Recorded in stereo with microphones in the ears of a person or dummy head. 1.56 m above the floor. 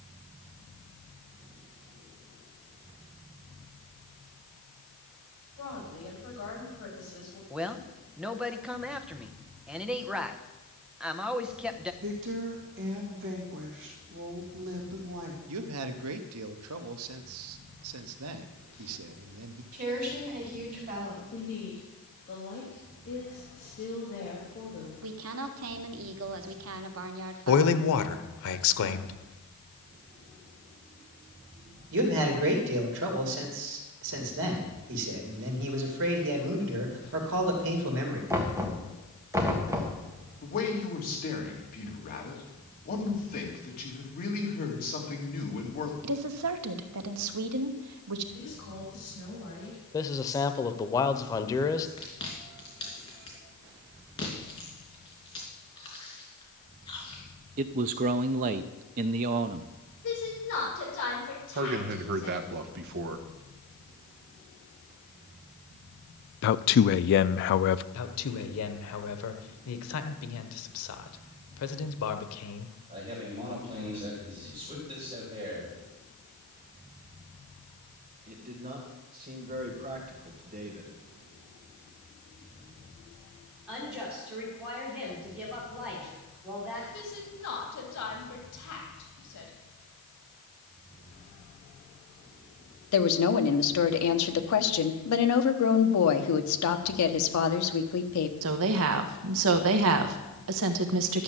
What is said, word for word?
Well, nobody come after me, and it ain't right. I'm always kept d- Victor and Vanquish will limp light. You've had a great deal of trouble since since then, he said, and then he cherishing a huge power. Indeed, the light is still there for those. We cannot tame an eagle as we can a barnyard fowl. Boiling water, I exclaimed. You've had a great deal of trouble since since then, he said, and then he was afraid he had wounded her or called a painful memory. The way you were staring at Peter Rabbit, one would think that you had really heard something new and worth. It is asserted that in Sweden, which is called the Snow White. This is a sample of the wilds of Honduras. It was growing late in the autumn. This is not a time for Hargan had heard that bluff before. About two a.m., however. About two a.m., however, the excitement began to subside. President Barbicane, a heavy monoplanes at the swiftest of air. It did not seem very practical to David. Unjust to require him to give up life, while that this is not a time for tact, he said. There was no one in the store to answer the question, but an overgrown boy who had stopped to get his father's weekly paper. So they have, so they have, assented Mister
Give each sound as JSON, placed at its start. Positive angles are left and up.
{"t": 5.6, "sound": "a woman speaking", "side_deg": 70, "distance_m": 7.5}
{"t": 7.5, "sound": "a man speaking", "side_deg": 0, "distance_m": 0.9}
{"t": 12.0, "sound": "a woman speaking", "side_deg": -60, "distance_m": 2.0}
{"t": 15.5, "sound": "a man speaking", "side_deg": -80, "distance_m": 1.0}
{"t": 19.7, "sound": "a woman speaking", "side_deg": -40, "distance_m": 4.5}
{"t": 21.3, "sound": "a woman speaking", "side_deg": 45, "distance_m": 3.5}
{"t": 25.0, "sound": "a woman speaking", "side_deg": -70, "distance_m": 1.4}
{"t": 27.5, "sound": "a man speaking", "side_deg": 70, "distance_m": 1.2}
{"t": 31.9, "sound": "a man speaking", "side_deg": -60, "distance_m": 2.5}
{"t": 38.3, "sound": "knocking", "side_deg": -10, "distance_m": 1.6}
{"t": 40.4, "sound": "a man speaking", "side_deg": 45, "distance_m": 3.0}
{"t": 46.0, "sound": "a woman speaking", "side_deg": -80, "distance_m": 1.2}
{"t": 48.3, "sound": "a woman speaking", "side_deg": 70, "distance_m": 6.0}
{"t": 49.9, "sound": "a man speaking", "side_deg": 20, "distance_m": 0.7}
{"t": 52.0, "sound": "chewing", "side_deg": 25, "distance_m": 3.0}
{"t": 57.6, "sound": "a man speaking", "side_deg": -35, "distance_m": 0.5}
{"t": 60.0, "sound": "a woman speaking", "side_deg": 65, "distance_m": 6.0}
{"t": 61.5, "sound": "a man speaking", "side_deg": -55, "distance_m": 1.2}
{"t": 66.4, "sound": "a man speaking", "side_deg": 50, "distance_m": 0.5}
{"t": 67.9, "sound": "a man speaking", "side_deg": 75, "distance_m": 1.2}
{"t": 72.9, "sound": "a man speaking", "side_deg": -25, "distance_m": 5.0}
{"t": 78.3, "sound": "a man speaking", "side_deg": -40, "distance_m": 2.5}
{"t": 83.7, "sound": "a woman speaking", "side_deg": -5, "distance_m": 5.0}
{"t": 86.9, "sound": "a woman speaking", "side_deg": 80, "distance_m": 3.0}
{"t": 92.9, "sound": "a woman speaking", "side_deg": 80, "distance_m": 1.2}
{"t": 98.4, "sound": "a woman speaking", "side_deg": -65, "distance_m": 1.1}